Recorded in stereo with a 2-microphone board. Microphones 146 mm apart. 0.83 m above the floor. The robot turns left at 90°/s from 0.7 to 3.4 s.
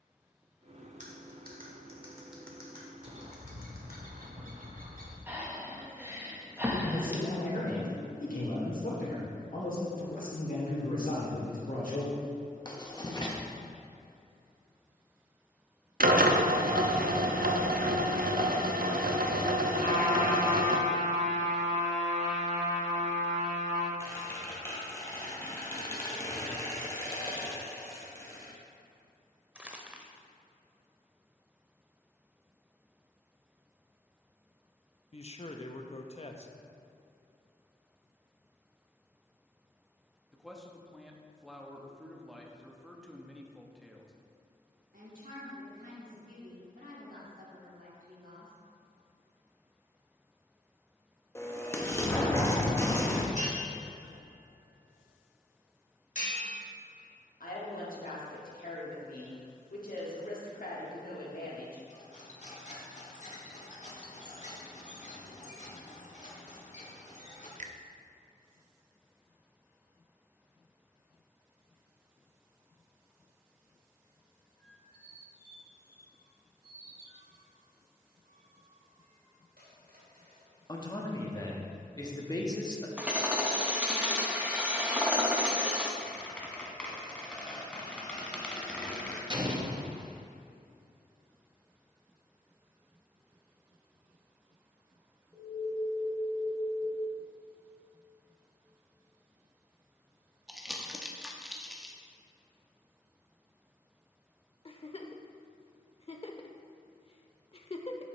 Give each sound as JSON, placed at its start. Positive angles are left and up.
{"t": 1.0, "sound": "cutlery clinking", "side_deg": -55, "distance_m": 1.7}
{"t": 3.0, "sound": "a bird", "azimuth_deg": -45, "distance_m": 1.0}
{"t": 5.3, "sound": "breathing", "side_deg": -15, "distance_m": 1.0}
{"t": 6.7, "sound": "a man speaking", "side_deg": 65, "distance_m": 2.5}
{"t": 12.7, "sound": "writing", "side_deg": 30, "distance_m": 1.1}
{"t": 16.0, "sound": "a drill", "side_deg": -75, "distance_m": 0.6}
{"t": 19.8, "sound": "a trumpet", "side_deg": 50, "distance_m": 2.5}
{"t": 24.0, "sound": "a squeak", "side_deg": 15, "distance_m": 1.8}
{"t": 29.6, "sound": "crumpling", "side_deg": -10, "distance_m": 0.6}
{"t": 35.1, "sound": "a man speaking", "side_deg": 45, "distance_m": 0.6}
{"t": 40.3, "sound": "a man speaking", "side_deg": 0, "distance_m": 0.9}
{"t": 44.9, "sound": "a woman speaking", "side_deg": -65, "distance_m": 2.5}
{"t": 51.4, "sound": "an explosion", "side_deg": 15, "distance_m": 1.0}
{"t": 53.4, "sound": "a bell", "side_deg": 60, "distance_m": 1.6}
{"t": 57.4, "sound": "a woman speaking", "side_deg": 70, "distance_m": 1.8}
{"t": 61.9, "sound": "cutlery clinking", "side_deg": 50, "distance_m": 1.3}
{"t": 67.6, "sound": "a finger snap", "side_deg": -55, "distance_m": 0.6}
{"t": 74.6, "sound": "a squeak", "side_deg": -80, "distance_m": 1.7}
{"t": 80.7, "sound": "a man speaking", "side_deg": 25, "distance_m": 1.2}
{"t": 83.0, "sound": "hammering", "side_deg": -10, "distance_m": 0.7}
{"t": 86.0, "sound": "a squeak", "side_deg": 5, "distance_m": 1.3}
{"t": 89.3, "sound": "an explosion", "side_deg": -30, "distance_m": 0.8}
{"t": 95.3, "sound": "an alarm", "side_deg": -5, "distance_m": 1.4}
{"t": 100.5, "sound": "crumpling", "side_deg": -5, "distance_m": 0.8}
{"t": 104.7, "sound": "a giggle", "side_deg": 40, "distance_m": 0.6}